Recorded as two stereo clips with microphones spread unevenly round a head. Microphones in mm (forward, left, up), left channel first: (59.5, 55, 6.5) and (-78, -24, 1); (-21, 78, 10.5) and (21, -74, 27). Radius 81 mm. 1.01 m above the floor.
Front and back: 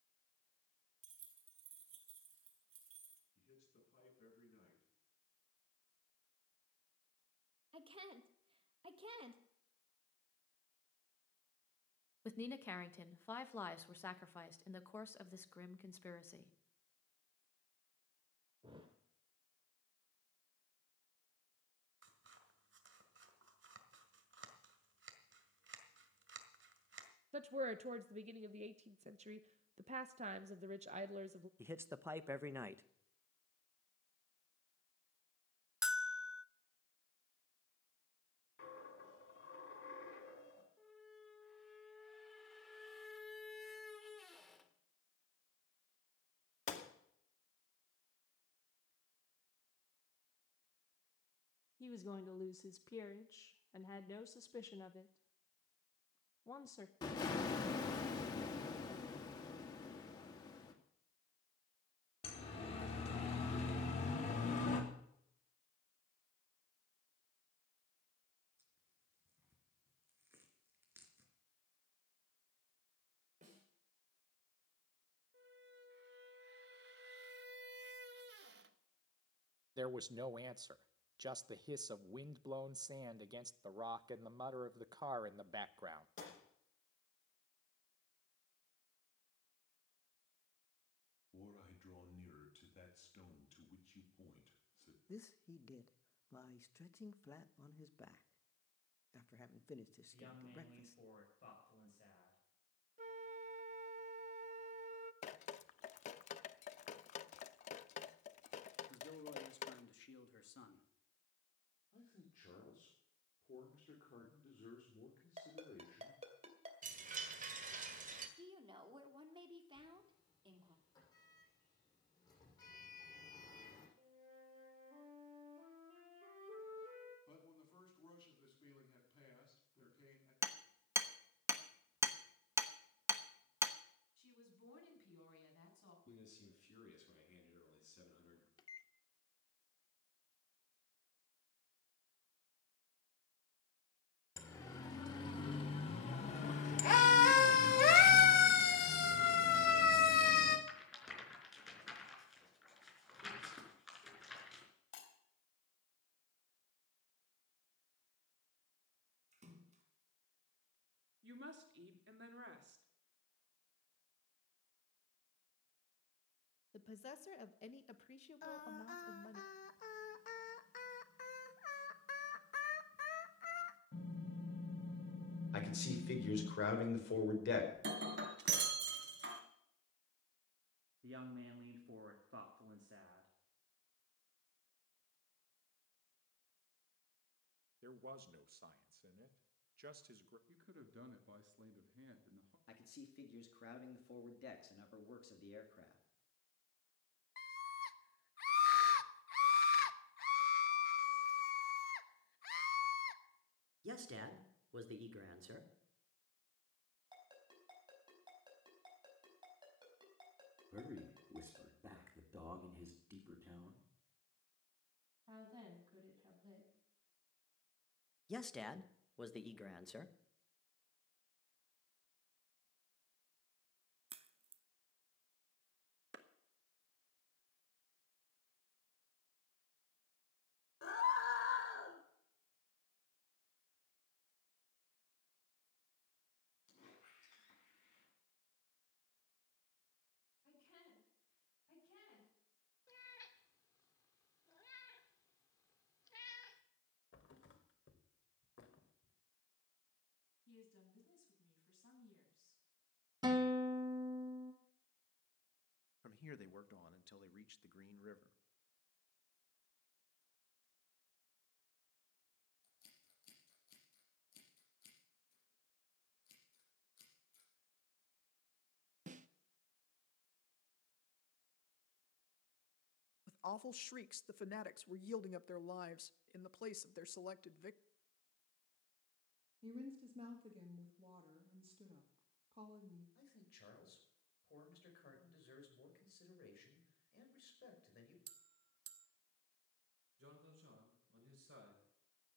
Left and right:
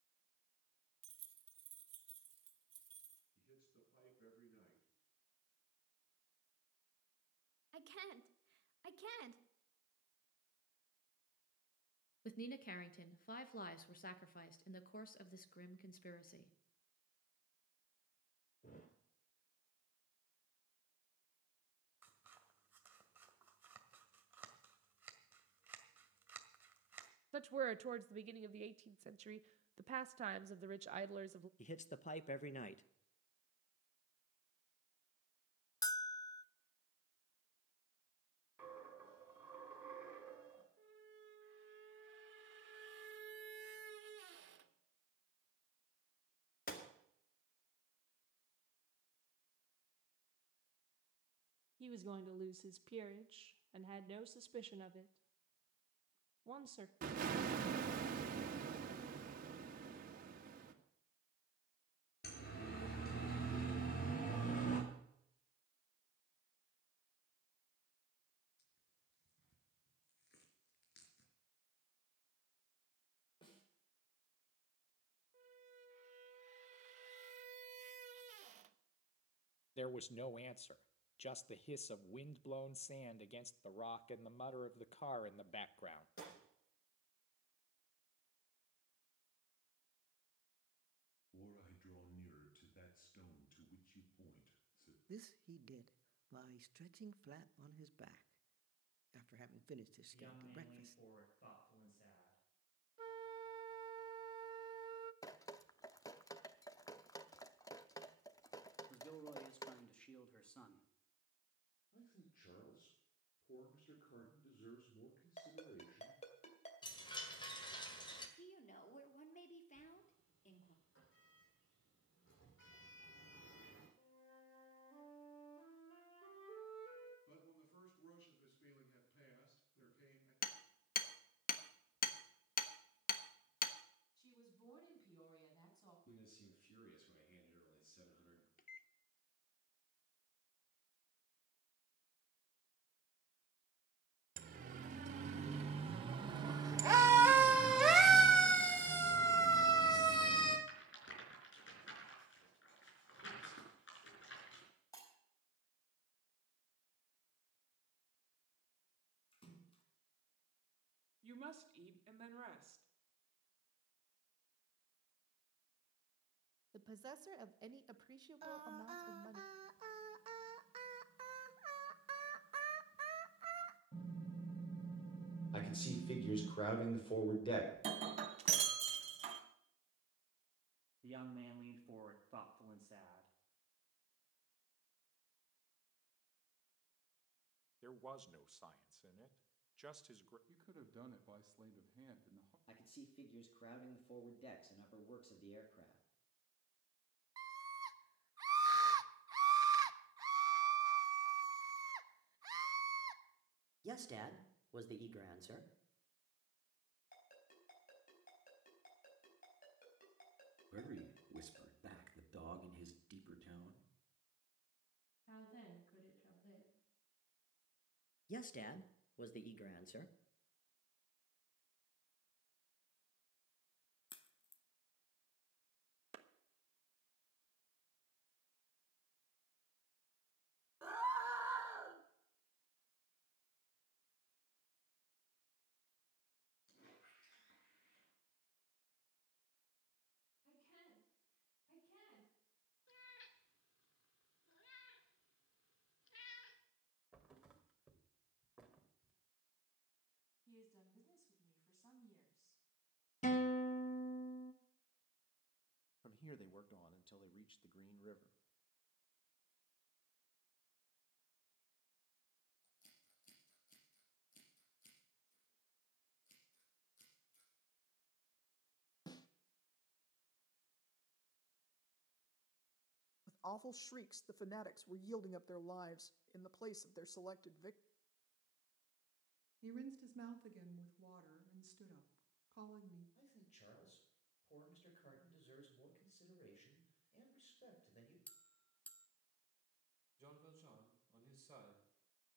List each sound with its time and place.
1.0 s keys jangling: 100° right, 2.5 m; by 3.2 s 140° right, 4 m
3.4 s a man speaking: 70° left, 9.5 m
7.7 s a woman speaking: 90° right, 1.3 m
12.2 s a woman speaking: 105° left, 1.2 m
18.6 s a thud: 150° left, 2.0 m
22.0 s scissors: 150° right, 1.8 m
27.3 s a woman speaking: 115° right, 0.6 m
31.6 s a man speaking: 140° left, 0.8 m
35.8 s a bell: 130° left, 0.5 m
38.6 s a dropped coin: 5° left, 4 m
40.8 s a squeak: 60° right, 1.5 m
46.7 s a gunshot: 75° left, 2 m
51.8 s a woman speaking: 30° right, 0.8 m
57.0 s an explosion: 35° right, 2 m
62.2 s a siren: 85° left, 4.5 m; by 64.8 s 70° left, 3.5 m
68.6 s tearing paper: 135° left, 3.5 m
73.4 s a snare drum: 165° left, 5 m
75.3 s a squeak: 120° right, 0.9 m
79.8 s a man speaking: 150° left, 0.6 m
86.2 s a gunshot: 70° left, 9.5 m
91.3 s a man speaking: 75° left, 2 m
95.1 s a man speaking: 45° right, 0.9 m
100.1 s a woman speaking: 70° left, 5.5 m
103.0 s a flute: 120° right, 0.6 m
105.2 s dripping: 35° left, 0.6 m
108.9 s a man speaking: 25° left, 2 m
111.9 s a man speaking: 70° left, 3 m
115.4 s a ringtone: 160° left, 2 m
116.8 s a chime: 170° left, 1.9 m
118.4 s a woman speaking: 150° left, 2.5 m
119.8 s a sliding door: 95° left, 7.5 m
124.0 s a flute: 160° left, 8.5 m
127.3 s a man speaking: 90° left, 7.5 m
130.4 s hammering: 135° left, 1.2 m
134.2 s a woman speaking: 40° left, 7 m
136.1 s a man speaking: 75° left, 9.5 m
138.6 s a microwave: 95° left, 0.7 m
144.4 s a siren: 40° right, 2.5 m; by 150.6 s 55° left, 2.5 m
150.7 s a rattle: 120° left, 4.5 m
154.9 s breaking glass: 35° left, 4 m
159.3 s a splash: 165° left, 2.5 m
161.2 s a woman speaking: 130° right, 2.5 m
166.7 s a woman speaking: 10° right, 1.1 m
168.4 s singing: 15° right, 1.0 m
173.9 s typing on a keyboard: 55° left, 8.5 m
175.5 s a man speaking: 45° left, 5 m
177.8 s breaking glass: 125° right, 2.5 m
181.0 s a woman speaking: 130° right, 2 m
187.8 s a man speaking: 165° right, 1.3 m
190.5 s a man speaking: 140° right, 2 m
192.7 s a man speaking: 55° left, 2.5 m
197.4 s a scream: 5° right, 1.2 m
203.8 s a man speaking: 145° right, 2 m
207.1 s a ringtone: 145° left, 4.5 m
210.7 s a man speaking: 80° right, 2 m
215.3 s a woman speaking: 150° left, 7.5 m
218.3 s a man speaking: 120° left, 1.2 m
224.1 s a crack: 165° left, 0.7 m
226.1 s a clap: 130° right, 1.3 m
230.8 s a scream: 5° left, 4.5 m
236.7 s a squeak: 75° left, 7.5 m
240.4 s a woman speaking: 70° left, 8 m
242.9 s a cat meowing: 100° left, 1.6 m
247.1 s a thud: 10° left, 2 m
250.5 s a woman speaking: 35° left, 8.5 m
253.2 s a guitar: 145° left, 2 m
256.0 s a man speaking: 50° left, 1.0 m
262.6 s scissors: 65° left, 5.5 m
269.1 s a snare drum: 175° left, 0.6 m
273.3 s a woman speaking: 45° left, 0.6 m
279.6 s a woman speaking: 90° right, 1.9 m
283.1 s a man speaking: 60° left, 5.5 m
288.3 s a bell: 170° right, 0.9 m
290.2 s a man speaking: 145° right, 5 m